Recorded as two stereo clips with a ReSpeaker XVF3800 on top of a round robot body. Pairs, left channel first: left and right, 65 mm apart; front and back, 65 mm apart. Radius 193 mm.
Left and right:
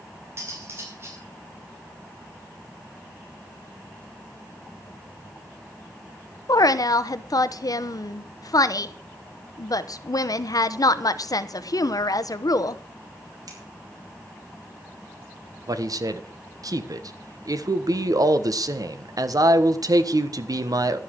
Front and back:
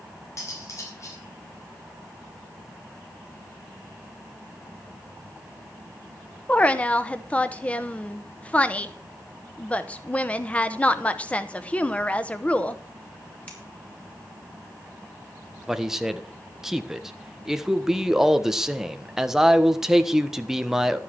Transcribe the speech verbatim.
Coronel had thought him funny, but women had not much sense of humor as a rule. But he said, "Keep it. It will be all the same, as I will take you to be my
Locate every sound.
0.4 s cutlery clinking: 40° right, 6 m
6.5 s a woman speaking: 70° left, 1.2 m
13.5 s scissors: 70° right, 5.5 m
15.7 s a man speaking: 95° right, 1.5 m